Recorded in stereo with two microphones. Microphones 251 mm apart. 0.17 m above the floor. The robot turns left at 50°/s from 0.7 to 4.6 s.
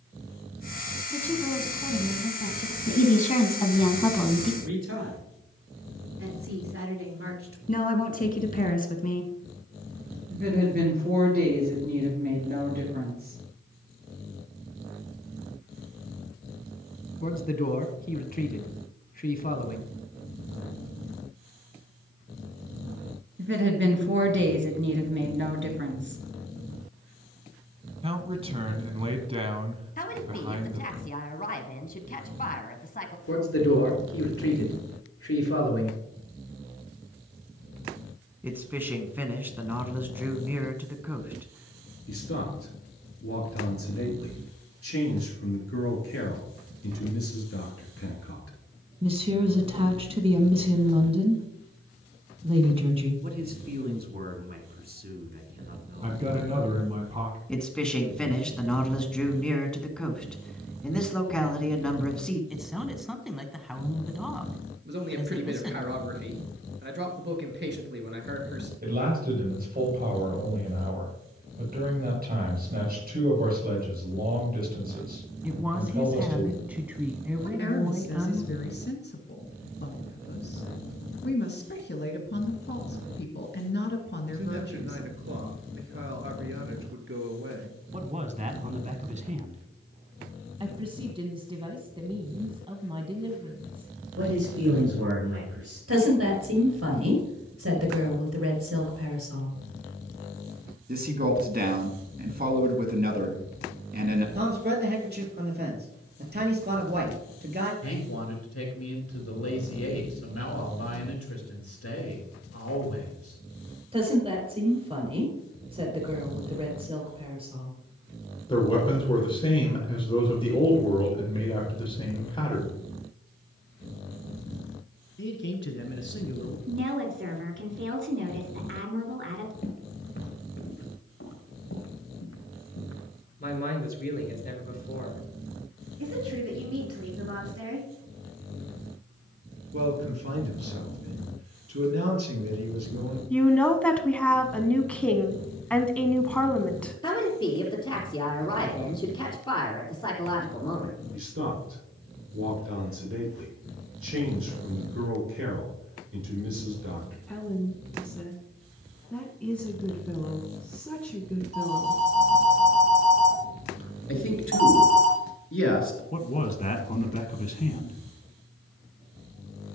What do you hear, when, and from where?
1.1 s a woman speaking: 175° left, 1.4 m; by 2.8 s 95° left, 1.4 m
2.9 s a woman speaking: 80° left, 1.6 m; by 4.5 s straight ahead, 1.6 m
4.6 s a man speaking: 75° right (ahead or behind), 5 m
6.2 s a woman speaking: 60° right (ahead or behind), 3 m
7.7 s a woman speaking: 35° left (ahead or behind), 1.8 m
10.3 s a woman speaking: 35° right (ahead or behind), 3 m
17.2 s a man speaking: 35° left (ahead or behind), 1.3 m
23.4 s a woman speaking: 45° right (ahead or behind), 2.5 m
28.0 s a man speaking: 20° right (ahead or behind), 1.1 m
30.0 s a woman speaking: 35° left (ahead or behind), 1.3 m
33.3 s a man speaking: 60° left (ahead or behind), 3.5 m
38.4 s a man speaking: 10° right (ahead or behind), 1.4 m
42.1 s a man speaking: 65° left (ahead or behind), 3 m
49.0 s a woman speaking: 20° right (ahead or behind), 1.7 m
53.2 s a man speaking: 40° right (ahead or behind), 2 m
56.0 s a man speaking: 25° right (ahead or behind), 1.4 m
57.5 s a man speaking: 5° left (ahead or behind), 1.8 m
62.5 s a man speaking: centre (ahead or behind), 1.3 m
64.8 s a man speaking: 45° right (ahead or behind), 2.5 m
68.8 s a man speaking: 40° right (ahead or behind), 6.5 m
75.4 s a woman speaking: 5° right (ahead or behind), 1.1 m
77.4 s a woman speaking: 45° left (ahead or behind), 2 m
84.3 s a man speaking: 55° right (ahead or behind), 2.5 m
87.9 s a man speaking: 30° right (ahead or behind), 1.3 m
90.6 s a woman speaking: 20° right (ahead or behind), 1.4 m
94.2 s a man speaking: 60° right (ahead or behind), 4 m
95.9 s a woman speaking: 70° right (ahead or behind), 4.5 m
100.9 s a man speaking: 40° right (ahead or behind), 1.8 m
104.3 s a man speaking: 40° right (ahead or behind), 3 m
107.8 s a man speaking: 70° left (ahead or behind), 4.5 m
113.9 s a woman speaking: 20° right (ahead or behind), 4 m
118.5 s a man speaking: 20° left (ahead or behind), 4.5 m
125.2 s a man speaking: 45° left (ahead or behind), 1.5 m
126.7 s a woman speaking: 50° right (ahead or behind), 3 m
129.6 s footsteps: 30° left (ahead or behind), 5 m; by 133.0 s 85° left, 5 m
133.4 s a man speaking: 35° left (ahead or behind), 3 m
136.0 s a woman speaking: 65° right (ahead or behind), 3 m
139.7 s a man speaking: 70° right (ahead or behind), 3 m
143.3 s a woman speaking: 5° left (ahead or behind), 1.0 m
147.0 s a woman speaking: 20° left (ahead or behind), 3.5 m
151.1 s a man speaking: 60° right (ahead or behind), 6 m
157.3 s a woman speaking: 5° left (ahead or behind), 1.6 m
161.5 s a phone ringing: 65° right (ahead or behind), 2.5 m
164.1 s a man speaking: 55° left (ahead or behind), 2.5 m
166.1 s a man speaking: 30° left (ahead or behind), 1.6 m